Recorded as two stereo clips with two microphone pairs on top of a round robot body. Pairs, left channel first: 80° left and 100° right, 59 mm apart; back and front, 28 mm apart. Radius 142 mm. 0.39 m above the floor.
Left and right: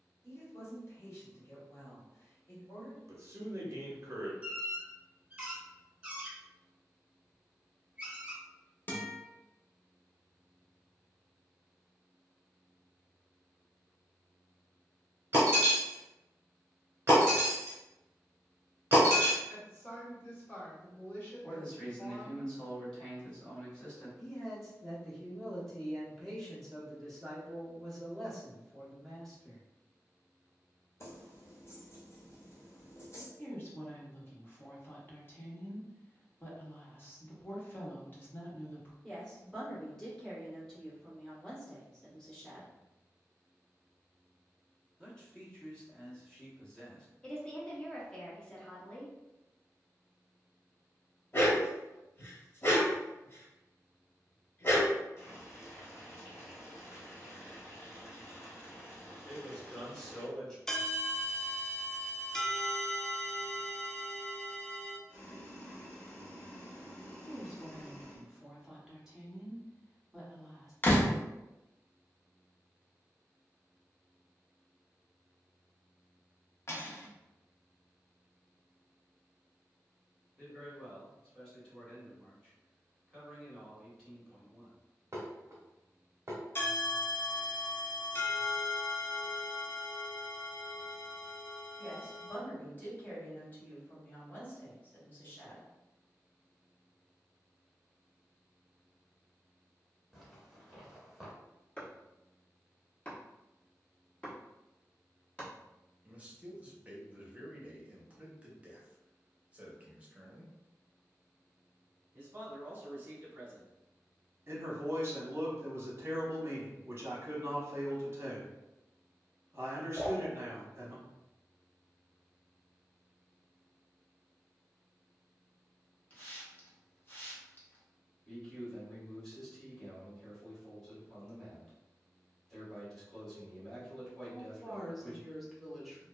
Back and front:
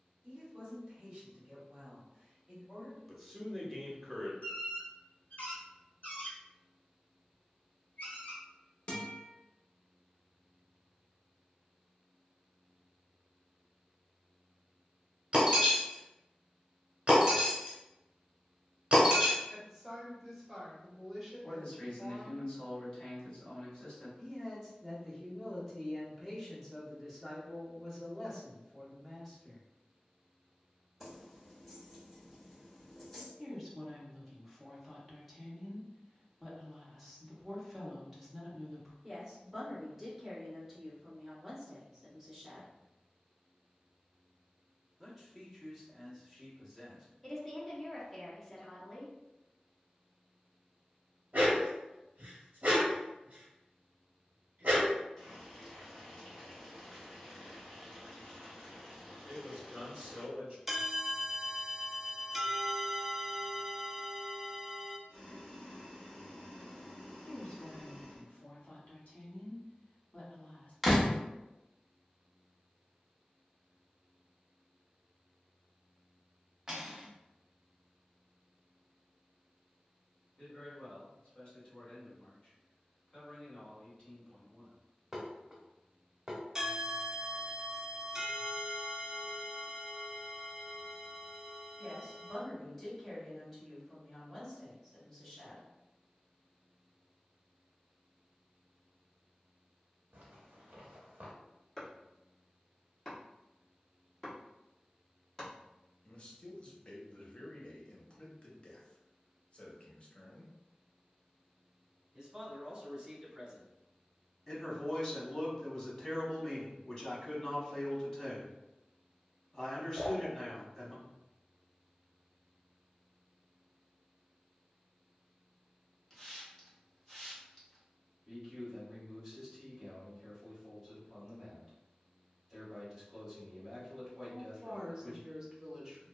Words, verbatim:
Edith wasn't patient to get well. In order to... But soon they gained courage. At the sight of this fire, the militia... For this reason, the human soul retains its own existence. He adds that the humility and patience of the disciple was a lesson for the master. Here's what I am looking for, thought D'Artagnan. But alas, the poor fellow does not know the... Yes, Bunnerby did carry a note to you for me on Wednesday, said Moussichet. Such features as she possessed. It is the end of your affair, he said haughtily. It was done so and... Here's what I am looking for, thought D'Artagnan. But alas... Did very well, especially toward end of March, covering in all eighteen point one. Yes, Bunnerby did carry a note to you for me on Wednesday, said Moussichet. You must steal this babe this very day and put it to death, said the king sternly. His father also received a present. In her voice and look there was a terrible meaning, which I could not fail to take. I understood it now, and my Rikiu then removes his tea gown and carefully folds it upon the mat, thereby disclosing the immaculate white How death far robe is which the nearest village.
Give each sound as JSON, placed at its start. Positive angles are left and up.
{"t": 0.2, "sound": "a woman speaking", "azimuth_deg": 60, "distance_m": 1.2}
{"t": 3.1, "sound": "a man speaking", "azimuth_deg": -90, "distance_m": 0.8}
{"t": 4.4, "sound": "a squeak", "azimuth_deg": 180, "distance_m": 1.0}
{"t": 8.9, "sound": "a guitar", "azimuth_deg": 125, "distance_m": 0.8}
{"t": 15.3, "sound": "breaking glass", "azimuth_deg": -60, "distance_m": 0.6}
{"t": 19.5, "sound": "a woman speaking", "azimuth_deg": 90, "distance_m": 1.8}
{"t": 21.4, "sound": "a man speaking", "azimuth_deg": 125, "distance_m": 1.8}
{"t": 24.2, "sound": "a man speaking", "azimuth_deg": 80, "distance_m": 1.3}
{"t": 31.0, "sound": "keys jangling", "azimuth_deg": 85, "distance_m": 1.3}
{"t": 33.4, "sound": "a woman speaking", "azimuth_deg": 85, "distance_m": 1.1}
{"t": 39.0, "sound": "a woman speaking", "azimuth_deg": 55, "distance_m": 1.5}
{"t": 45.0, "sound": "a man speaking", "azimuth_deg": 80, "distance_m": 1.3}
{"t": 47.2, "sound": "a woman speaking", "azimuth_deg": 100, "distance_m": 1.1}
{"t": 51.3, "sound": "a dog barking", "azimuth_deg": 30, "distance_m": 1.0}
{"t": 55.2, "sound": "boiling", "azimuth_deg": 100, "distance_m": 1.7}
{"t": 59.3, "sound": "a man speaking", "azimuth_deg": 30, "distance_m": 1.7}
{"t": 60.7, "sound": "a bell", "azimuth_deg": 70, "distance_m": 0.5}
{"t": 65.1, "sound": "boiling", "azimuth_deg": 115, "distance_m": 1.7}
{"t": 67.2, "sound": "a woman speaking", "azimuth_deg": 170, "distance_m": 1.2}
{"t": 70.8, "sound": "a door slam", "azimuth_deg": 90, "distance_m": 0.8}
{"t": 76.7, "sound": "cutlery clinking", "azimuth_deg": 70, "distance_m": 0.9}
{"t": 80.4, "sound": "a man speaking", "azimuth_deg": 135, "distance_m": 1.9}
{"t": 85.1, "sound": "dishes clattering", "azimuth_deg": -65, "distance_m": 0.8}
{"t": 86.5, "sound": "a bell", "azimuth_deg": 60, "distance_m": 0.7}
{"t": 91.8, "sound": "a woman speaking", "azimuth_deg": 95, "distance_m": 1.9}
{"t": 100.1, "sound": "a zipper", "azimuth_deg": -15, "distance_m": 0.5}
{"t": 101.8, "sound": "chopping", "azimuth_deg": 100, "distance_m": 1.3}
{"t": 106.0, "sound": "a man speaking", "azimuth_deg": 180, "distance_m": 0.9}
{"t": 112.1, "sound": "a man speaking", "azimuth_deg": -45, "distance_m": 1.0}
{"t": 114.5, "sound": "a man speaking", "azimuth_deg": -130, "distance_m": 1.1}
{"t": 120.0, "sound": "a whoosh", "azimuth_deg": 95, "distance_m": 2.0}
{"t": 126.1, "sound": "a hiss", "azimuth_deg": 100, "distance_m": 1.3}
{"t": 128.2, "sound": "a man speaking", "azimuth_deg": 35, "distance_m": 1.6}
{"t": 134.2, "sound": "a woman speaking", "azimuth_deg": 20, "distance_m": 0.9}